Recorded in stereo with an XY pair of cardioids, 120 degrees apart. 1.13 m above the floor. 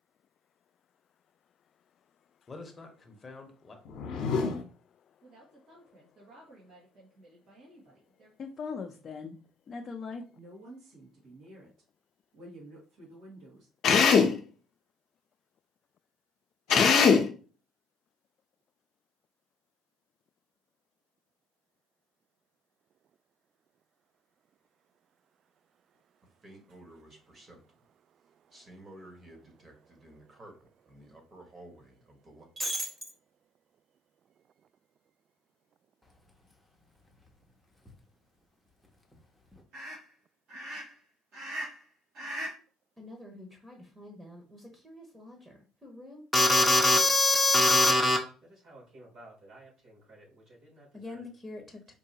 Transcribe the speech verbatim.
Let us not confound... Without the thumbprint, the robbery might have been committed by anybody. There... It follows, then, that the light... No one seemed to be near it. William looked through the windows. A faint odor was perceptible. The same odor he had detected in the carpet on the upper hallway of the lab. Another who tried to find them was a curious lodger who roomed... That is how it came about that I obtained credit which I did not deserve. Again, the curate took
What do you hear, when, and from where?
2.5 s a man speaking: 30° left, 0.9 m
3.9 s a whoosh: 70° left, 1.0 m
5.2 s a woman speaking: 65° right, 1.5 m
8.4 s a woman speaking: 35° left, 0.6 m
10.3 s a woman speaking: 65° right, 1.8 m
13.8 s a drill: 50° left, 0.7 m
26.2 s a man speaking: 25° right, 1.3 m
32.6 s breaking glass: 20° right, 0.8 m
36.0 s keys jangling: 5° left, 0.8 m
39.7 s a scream: 60° right, 1.9 m
43.0 s a woman speaking: 10° right, 1.1 m
46.3 s an alarm: straight ahead, 0.8 m
48.4 s a man speaking: 45° right, 3 m
50.9 s a woman speaking: 5° left, 0.9 m